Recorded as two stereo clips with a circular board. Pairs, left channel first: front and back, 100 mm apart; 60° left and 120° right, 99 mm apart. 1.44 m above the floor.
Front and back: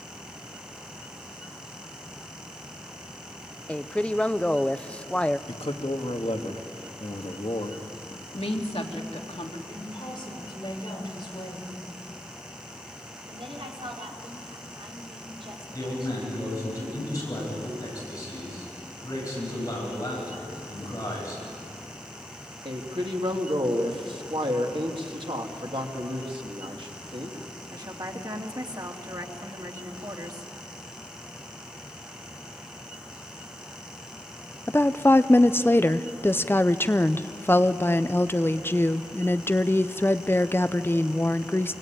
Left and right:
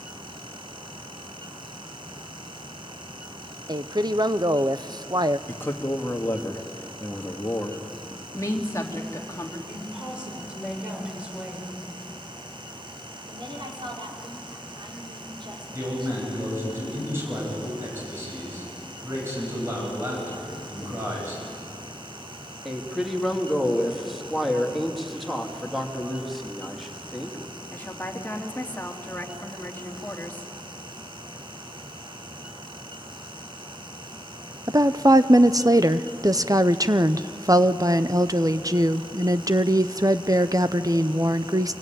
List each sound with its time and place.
3.7 s a man speaking: 80° right, 0.7 m
5.5 s a man speaking: 5° right, 1.8 m
8.3 s a woman speaking: 5° left, 2.5 m
9.7 s a woman speaking: 40° right, 5.5 m
13.3 s a woman speaking: 155° right, 4 m
15.7 s a man speaking: 55° right, 9.5 m
22.6 s a man speaking: 150° left, 2.5 m
27.7 s a woman speaking: 135° left, 2.5 m
34.7 s a woman speaking: 65° right, 0.6 m